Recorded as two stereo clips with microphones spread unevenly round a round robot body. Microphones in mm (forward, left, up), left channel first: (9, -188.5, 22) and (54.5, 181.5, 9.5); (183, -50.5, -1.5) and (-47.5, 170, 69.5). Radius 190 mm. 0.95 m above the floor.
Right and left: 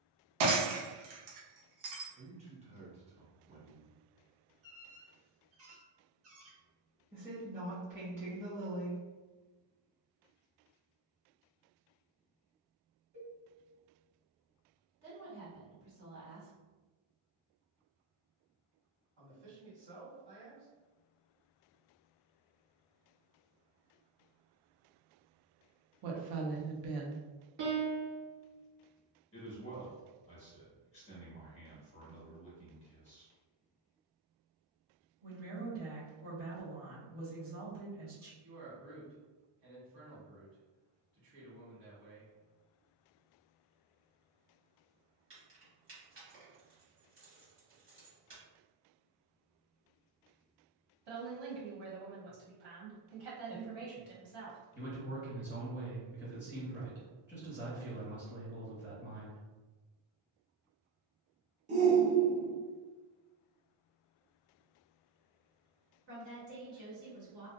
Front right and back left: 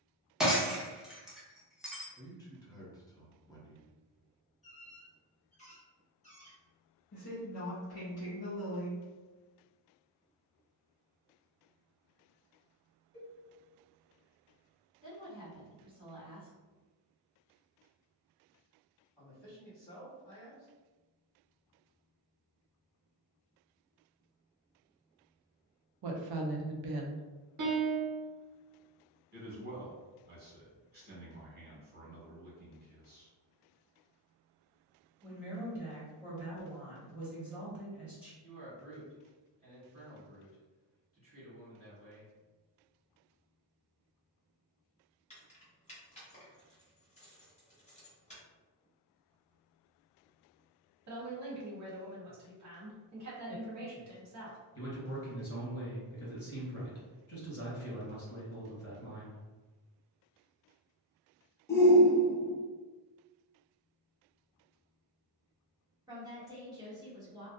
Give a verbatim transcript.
Are you too tired to talk, Wendy? Is it not painting the lily? Then what happened? Priscilla asked. On the fishing itself? I asked. What fun it had been. It as well, I said, extending my hand for another licking kiss. When Merodach, or Babylon, was exalted as chief... You are a brute, an infernal brute, to treat a woman that way. But only Link knew where the woman was to be found, and kept that information to himself. He went to work in his own way, because it seemed right, just as I feel I must lay hold of that mine. From that day, Josie was walked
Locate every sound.
0.4 s breaking glass: 60° left, 0.7 m
2.2 s a man speaking: 20° left, 1.1 m
4.6 s a squeak: 30° left, 1.2 m
7.1 s a woman speaking: straight ahead, 0.9 m
13.1 s a cowbell: 40° left, 1.7 m
15.0 s a woman speaking: 55° left, 1.7 m
19.2 s a man speaking: 40° left, 1.7 m
26.0 s a woman speaking: 115° left, 0.6 m
27.6 s a piano: 130° left, 0.8 m
29.3 s a man speaking: 160° right, 1.0 m
35.2 s a woman speaking: 50° left, 1.7 m
38.4 s a man speaking: 60° left, 1.7 m
45.3 s keys jangling: 25° left, 1.6 m
51.1 s a woman speaking: 95° left, 1.2 m
54.8 s a man speaking: straight ahead, 1.6 m
61.7 s a shout: 20° left, 0.9 m
66.1 s a woman speaking: 50° left, 1.6 m